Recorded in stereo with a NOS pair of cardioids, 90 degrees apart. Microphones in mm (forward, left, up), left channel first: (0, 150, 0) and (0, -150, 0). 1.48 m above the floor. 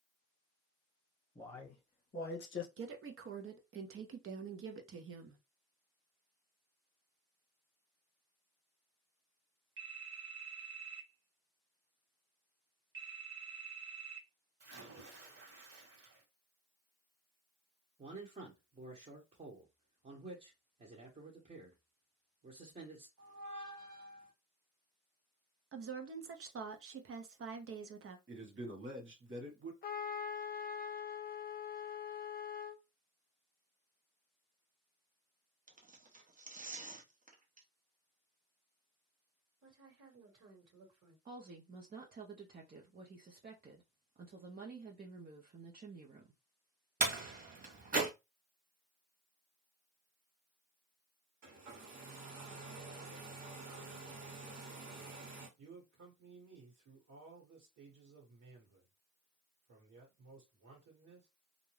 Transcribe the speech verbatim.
Why? Why, it's just... Get it recorded and take it down and give it to him. One in front bore a short pole, on which, as it afterwards appeared, were suspended... Absorbed in such thought, she passed five days without... It has been alleged that it would... But I had no time to look for it. Halsey must not tell the detective what he suspected until the money had been removed from the chimney room. Accompany me through all the stages of manhood, from the utmost wantonness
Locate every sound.
1.4 s a man speaking: 15° left, 1.4 m; by 2.7 s 60° left, 0.7 m
2.8 s a woman speaking: 50° right, 0.9 m
9.8 s a phone ringing: 45° right, 1.3 m
14.6 s a splash: 55° right, 1.6 m
18.0 s a man speaking: 25° right, 1.0 m
23.2 s a squeak: 55° right, 1.3 m
25.7 s a woman speaking: 55° right, 0.8 m
28.3 s a man speaking: 45° right, 1.5 m
29.8 s a trumpet: 30° left, 0.5 m
35.7 s tearing paper: 30° right, 0.8 m
39.6 s a woman speaking: 60° right, 1.6 m
41.3 s a woman speaking: 35° right, 0.7 m
47.0 s a door slam: 30° right, 1.4 m
51.4 s a hair dryer: 65° right, 1.4 m
55.6 s a man speaking: 65° right, 1.5 m